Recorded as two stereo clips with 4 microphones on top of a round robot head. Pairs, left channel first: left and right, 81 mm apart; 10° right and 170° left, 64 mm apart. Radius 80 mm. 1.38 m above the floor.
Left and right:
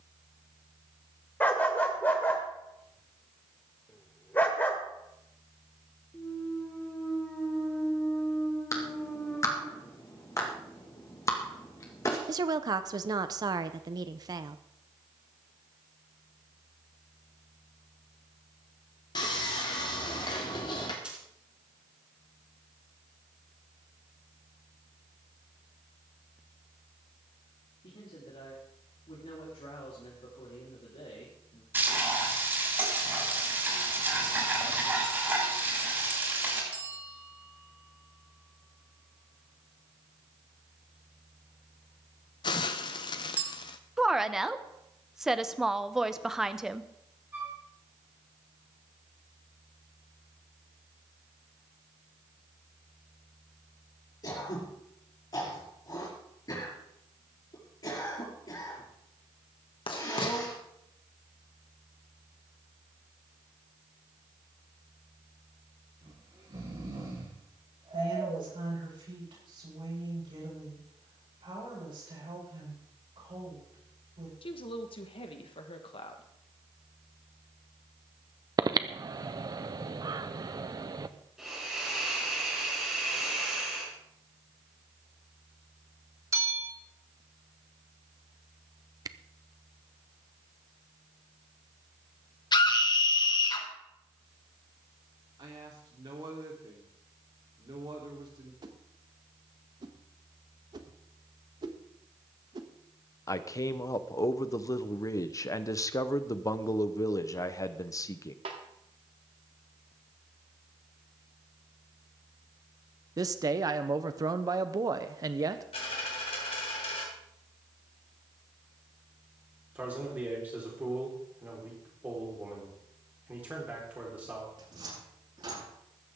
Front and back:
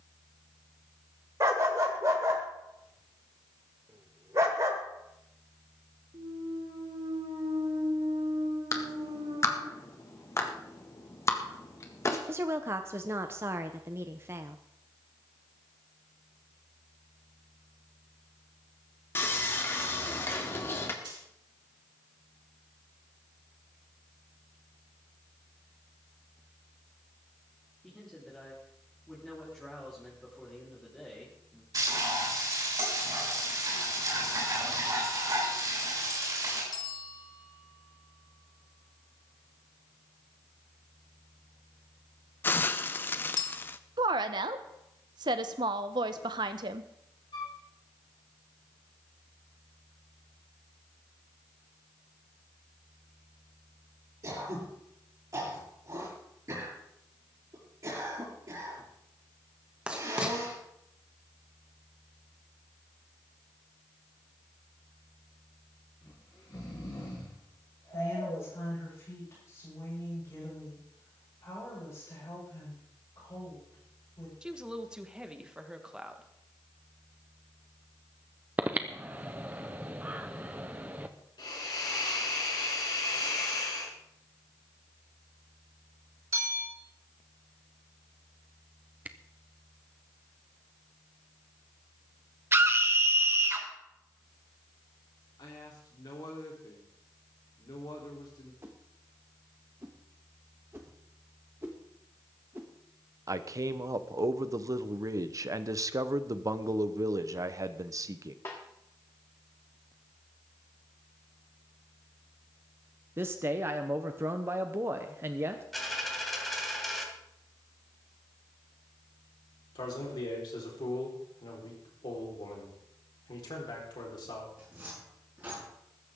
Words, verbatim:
Mister Wilcox was not sorry that the meeting failed. He hinted that I would know what drowse meant before the end of the day. Coronel, said a small voice behind him. Diana was on her feet, swaying giddily, powerless to help him, cold with... She was a little too heavy for her cloud. I asked no other thing. No other was to... I came up over the little ridge and discovered the bungalow village I had been seeking. This day I am overthrown by a boy, and yet... Tarzan of the Edge is a fool and a weak, old woman, and he turned back toward the south.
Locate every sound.
1.4 s a dog barking: 150° left, 1.2 m
6.1 s a clunk: 165° left, 2.5 m
8.7 s a clap: 30° left, 1.9 m
12.3 s a woman speaking: 130° right, 0.6 m
19.1 s sawing: 45° left, 1.7 m
21.0 s a dropped coin: 170° right, 5 m
27.8 s a man speaking: 70° left, 4 m
31.7 s frying: 155° right, 7 m
36.7 s a bell: 15° right, 2.5 m
42.4 s a hiss: 50° left, 0.7 m
44.0 s a woman speaking: 175° right, 0.8 m
47.3 s a flute: 20° right, 1.7 m
54.2 s throat clearing: 130° left, 6 m
59.9 s writing: 95° left, 2.5 m
66.0 s snoring: 60° right, 9 m
67.9 s a woman speaking: 65° right, 9.5 m
74.4 s a woman speaking: 90° left, 1.6 m
78.6 s breathing: 125° right, 0.9 m
81.4 s a hiss: 5° right, 5 m
86.3 s a bell: 140° right, 7 m
89.0 s a camera shutter: 125° right, 0.8 m
92.5 s a scream: 120° left, 2.5 m
95.4 s a man speaking: 45° right, 3.5 m
98.6 s a whoosh: 125° right, 1.1 m
103.3 s a man speaking: 135° left, 1.0 m
108.5 s a snare drum: 75° right, 1.8 m
113.2 s a man speaking: 135° right, 0.8 m
115.7 s a dropped coin: 75° left, 3 m
119.8 s a man speaking: 20° right, 4.5 m
124.6 s a cupboard door: 120° right, 9 m